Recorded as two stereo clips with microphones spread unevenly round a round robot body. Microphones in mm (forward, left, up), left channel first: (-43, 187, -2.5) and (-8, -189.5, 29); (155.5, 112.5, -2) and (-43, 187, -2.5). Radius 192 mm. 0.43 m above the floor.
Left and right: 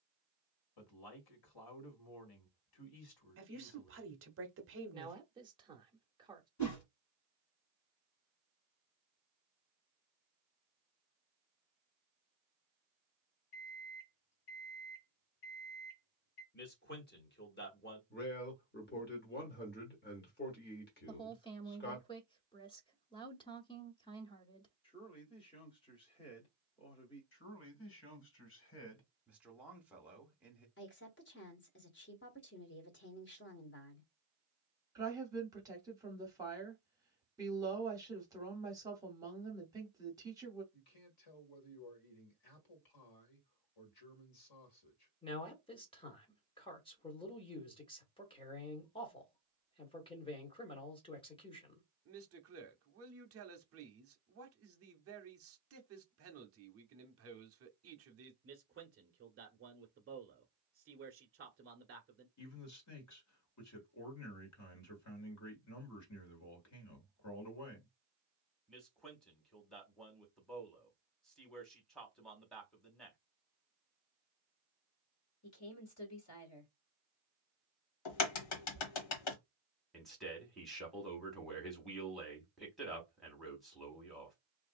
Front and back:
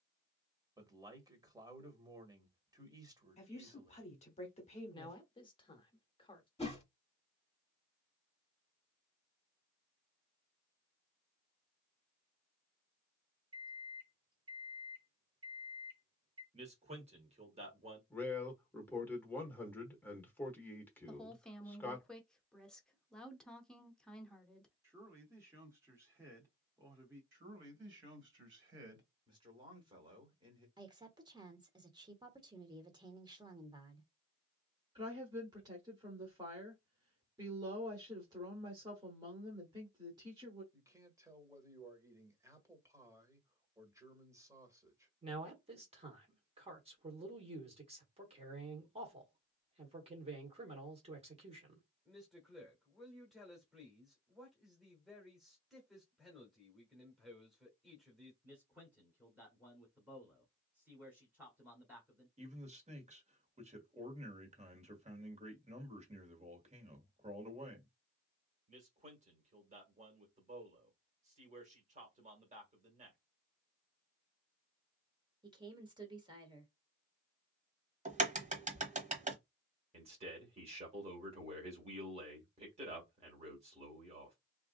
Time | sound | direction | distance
0.8 | a man speaking | 90° left | 1.5 m
3.4 | a woman speaking | 50° right | 0.9 m
4.9 | a man speaking | 10° right | 0.7 m
6.6 | a whoosh | 45° left | 1.2 m
13.5 | a microwave | 95° left | 1.2 m
16.5 | a man speaking | 125° left | 1.4 m
18.1 | a man speaking | 55° left | 1.2 m
21.1 | a woman speaking | 60° left | 0.9 m
24.8 | a man speaking | 115° left | 1.2 m
27.3 | a man speaking | 145° left | 1.7 m
29.3 | a man speaking | 175° right | 1.2 m
30.8 | a woman speaking | 105° left | 1.2 m
35.0 | a woman speaking | 165° right | 1.0 m
40.7 | a man speaking | 85° left | 1.6 m
45.2 | a man speaking | 145° left | 1.4 m
52.0 | a man speaking | 110° right | 0.8 m
58.4 | a man speaking | 130° right | 1.3 m
62.4 | a man speaking | 110° left | 1.6 m
68.7 | a man speaking | 175° left | 1.2 m
75.4 | a woman speaking | 100° left | 1.6 m
78.0 | a crack | 100° left | 1.1 m
79.9 | a man speaking | 175° left | 1.3 m